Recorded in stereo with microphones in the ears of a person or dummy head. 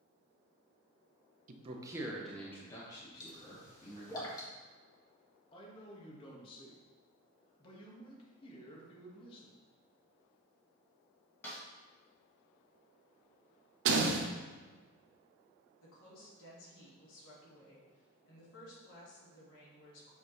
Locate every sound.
1.5 s a man speaking: 45° right (ahead or behind), 0.8 m; by 4.2 s 30° left (ahead or behind), 2.5 m
3.2 s a pop: 15° left (ahead or behind), 1.4 m
5.5 s a man speaking: 30° left (ahead or behind), 1.6 m
11.4 s a snare drum: 5° left (ahead or behind), 1.5 m
13.8 s a door slam: 70° right (ahead or behind), 1.0 m
15.8 s a woman speaking: 80° left, 2.5 m